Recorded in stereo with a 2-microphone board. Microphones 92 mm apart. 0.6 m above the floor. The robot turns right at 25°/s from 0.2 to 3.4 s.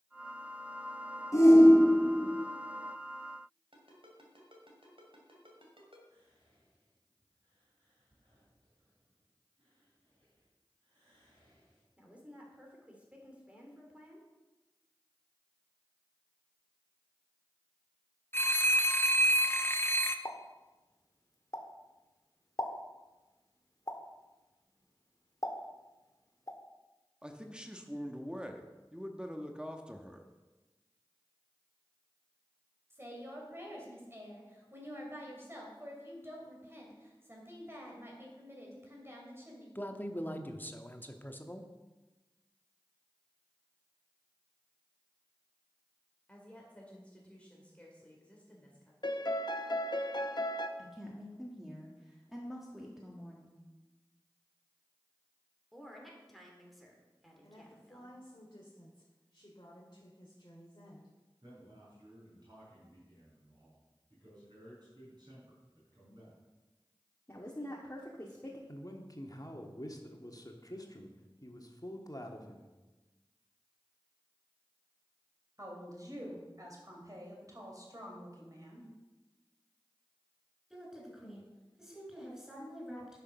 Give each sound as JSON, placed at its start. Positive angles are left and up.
{"t": 1.3, "sound": "a shout", "side_deg": 35, "distance_m": 1.8}
{"t": 3.7, "sound": "a ringtone", "side_deg": -75, "distance_m": 2.0}
{"t": 6.1, "sound": "whispering", "side_deg": -75, "distance_m": 5.0}
{"t": 12.0, "sound": "a woman speaking", "side_deg": -15, "distance_m": 2.0}
{"t": 18.3, "sound": "a phone ringing", "side_deg": 25, "distance_m": 0.6}
{"t": 20.2, "sound": "a pop", "side_deg": 35, "distance_m": 1.0}
{"t": 27.2, "sound": "a man speaking", "side_deg": -10, "distance_m": 0.8}
{"t": 32.9, "sound": "a woman speaking", "side_deg": -25, "distance_m": 2.5}
{"t": 39.8, "sound": "a man speaking", "side_deg": 20, "distance_m": 0.8}
{"t": 46.3, "sound": "a woman speaking", "side_deg": 15, "distance_m": 2.0}
{"t": 49.0, "sound": "a piano", "side_deg": 50, "distance_m": 0.7}
{"t": 50.8, "sound": "a woman speaking", "side_deg": -5, "distance_m": 1.3}
{"t": 55.7, "sound": "a woman speaking", "side_deg": 0, "distance_m": 2.0}
{"t": 57.4, "sound": "a woman speaking", "side_deg": 50, "distance_m": 1.6}
{"t": 61.4, "sound": "a man speaking", "side_deg": -50, "distance_m": 5.5}
{"t": 67.3, "sound": "a woman speaking", "side_deg": 25, "distance_m": 1.1}
{"t": 68.7, "sound": "a man speaking", "side_deg": 40, "distance_m": 1.3}
{"t": 75.6, "sound": "a woman speaking", "side_deg": -40, "distance_m": 2.5}
{"t": 80.7, "sound": "a woman speaking", "side_deg": -5, "distance_m": 4.0}